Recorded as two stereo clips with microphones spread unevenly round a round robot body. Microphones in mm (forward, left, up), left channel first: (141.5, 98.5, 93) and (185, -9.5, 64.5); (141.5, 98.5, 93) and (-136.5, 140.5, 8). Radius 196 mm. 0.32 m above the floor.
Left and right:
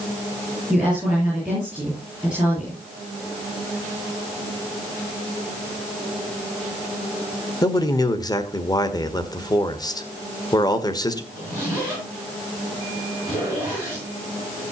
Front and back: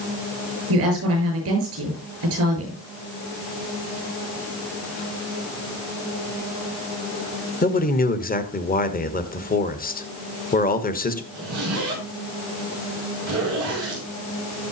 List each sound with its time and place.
0.7 s a woman speaking: 150° right, 7 m
7.6 s a man speaking: 55° left, 1.7 m
11.3 s a zipper: 165° right, 5 m